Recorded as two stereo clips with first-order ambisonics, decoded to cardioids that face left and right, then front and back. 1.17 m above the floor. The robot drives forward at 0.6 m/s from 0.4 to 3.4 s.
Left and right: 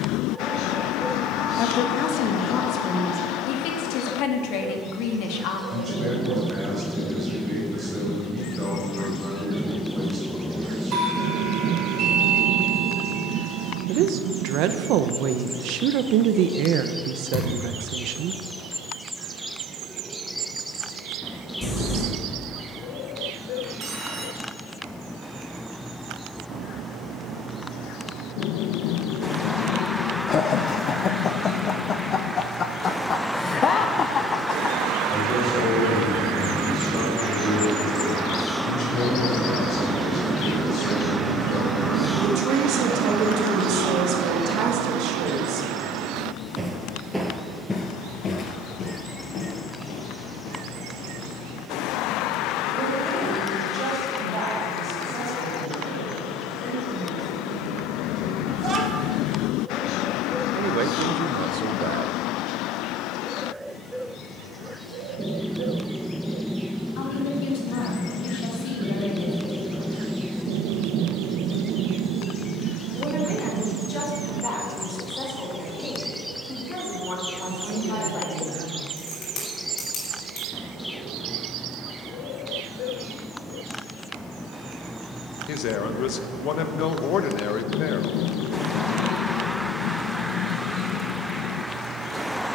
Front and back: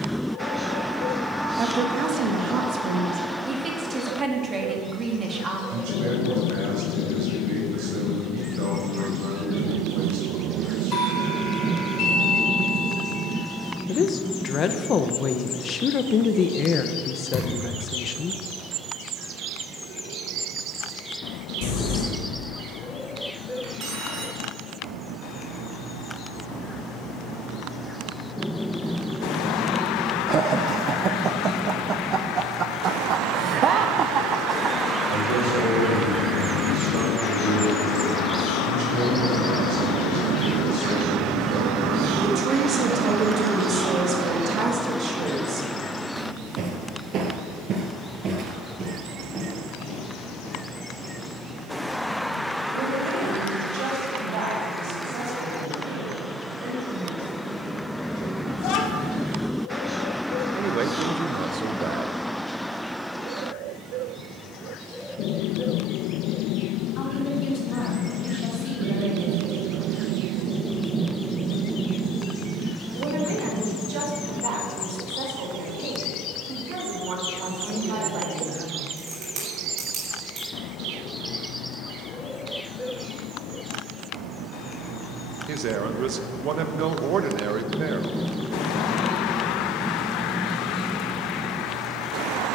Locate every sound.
1.6 s a woman speaking: 125° left, 1.4 m; by 3.2 s 145° left, 2 m
3.5 s a woman speaking: 110° left, 2 m
5.7 s a man speaking: 160° right, 5 m
10.9 s a doorbell: 50° right, 4 m
13.9 s a woman speaking: 60° right, 0.8 m
17.3 s a thud: 50° left, 5 m
21.6 s crumpling: 10° left, 2.5 m
23.6 s cutlery clinking: 150° right, 6.5 m
30.3 s laughter: 140° left, 0.6 m
35.1 s a man speaking: 175° right, 5.5 m
38.6 s a man speaking: 150° left, 6 m
42.2 s a woman speaking: 125° right, 2 m
46.2 s footsteps: 150° right, 1.6 m; by 53.3 s 90° left, 3.5 m
52.7 s a woman speaking: 155° right, 6.5 m
56.6 s a woman speaking: 130° left, 3 m
58.6 s a child speaking: 30° right, 2.5 m
60.5 s a man speaking: 125° right, 0.8 m
67.0 s a woman speaking: 60° left, 5 m
72.9 s a woman speaking: 155° left, 4 m
77.4 s a man speaking: 105° right, 2.5 m
79.0 s a crack: 135° left, 5.5 m
85.5 s a man speaking: 135° left, 0.9 m